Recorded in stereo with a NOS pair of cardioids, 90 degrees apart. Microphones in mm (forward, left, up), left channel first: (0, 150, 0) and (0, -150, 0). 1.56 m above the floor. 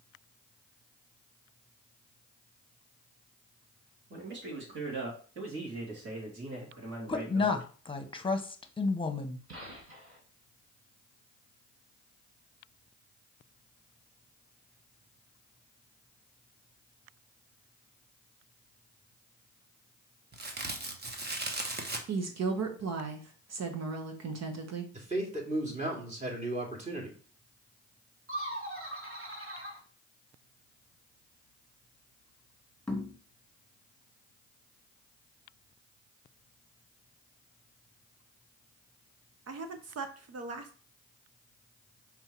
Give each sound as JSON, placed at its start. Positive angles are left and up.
{"t": 4.1, "sound": "a man speaking", "azimuth_deg": -35, "distance_m": 3.5}
{"t": 7.1, "sound": "a woman speaking", "azimuth_deg": 15, "distance_m": 1.2}
{"t": 9.5, "sound": "a gunshot", "azimuth_deg": -50, "distance_m": 4.5}
{"t": 20.3, "sound": "a crack", "azimuth_deg": -35, "distance_m": 1.3}
{"t": 22.1, "sound": "a woman speaking", "azimuth_deg": -60, "distance_m": 1.5}
{"t": 24.9, "sound": "a man speaking", "azimuth_deg": -25, "distance_m": 3.0}
{"t": 28.3, "sound": "laughter", "azimuth_deg": -45, "distance_m": 3.5}
{"t": 32.9, "sound": "knocking", "azimuth_deg": 0, "distance_m": 2.5}
{"t": 39.5, "sound": "a woman speaking", "azimuth_deg": -55, "distance_m": 1.1}